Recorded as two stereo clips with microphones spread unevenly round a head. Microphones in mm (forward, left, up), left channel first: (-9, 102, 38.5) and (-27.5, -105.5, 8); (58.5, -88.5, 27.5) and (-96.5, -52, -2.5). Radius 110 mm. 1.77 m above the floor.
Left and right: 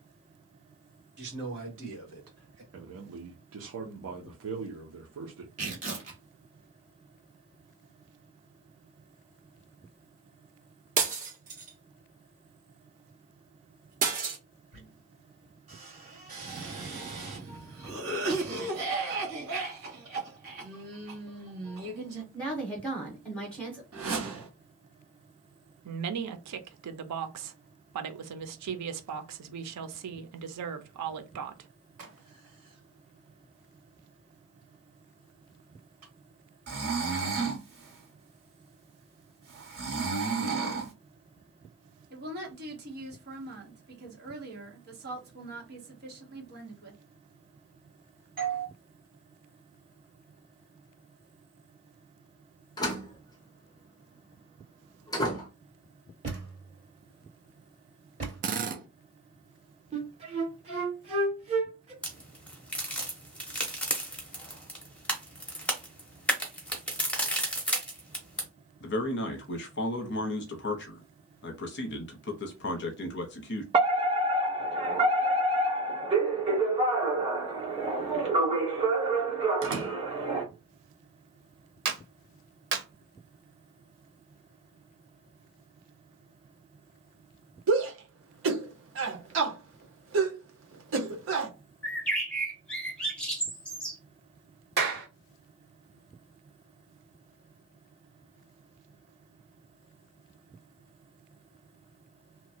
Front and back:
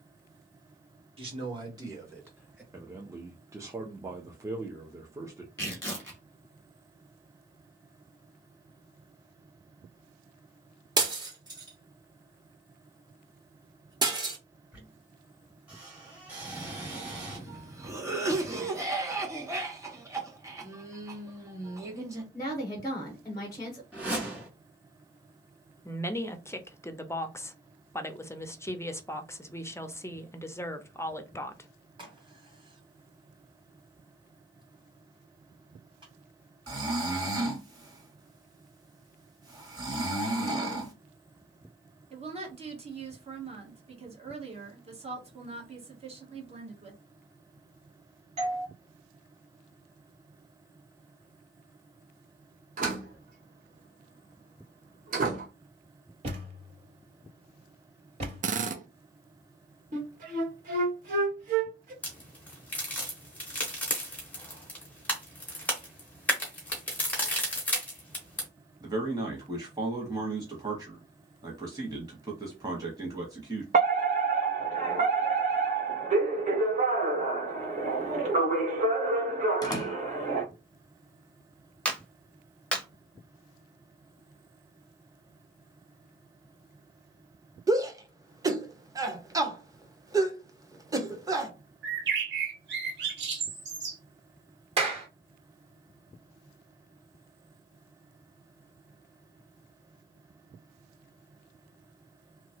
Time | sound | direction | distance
1.2 | a man speaking | 135° right | 1.7 m
2.7 | a man speaking | 115° right | 0.7 m
5.6 | tearing paper | 50° right | 1.3 m
11.0 | breaking glass | 130° right | 1.4 m
14.7 | a squeak | 100° right | 1.6 m
16.4 | a cough | 120° right | 1.6 m
22.3 | a woman speaking | 20° left | 0.8 m
23.9 | a whoosh | 105° right | 1.9 m
25.9 | a woman speaking | 80° right | 0.6 m
32.0 | a crack | 140° right | 1.9 m
36.7 | snoring | 125° right | 2.5 m
42.1 | a woman speaking | 140° right | 1.4 m
48.4 | a doorbell | 145° right | 1.4 m
52.8 | a door slam | 135° left | 0.7 m
56.2 | a thud | 150° right | 2.5 m
58.4 | a drill | 150° right | 0.6 m
59.9 | a flute | 155° right | 1.6 m
62.0 | a crack | 30° left | 0.7 m
68.8 | a man speaking | 90° left | 0.8 m
73.7 | a fire alarm | 160° right | 1.5 m
79.6 | a door slam | 65° right | 0.9 m
81.8 | a clap | 75° right | 0.9 m
87.7 | a shout | 125° right | 1.2 m
91.8 | a bird | 170° left | 1.2 m
94.8 | a clap | 140° right | 1.8 m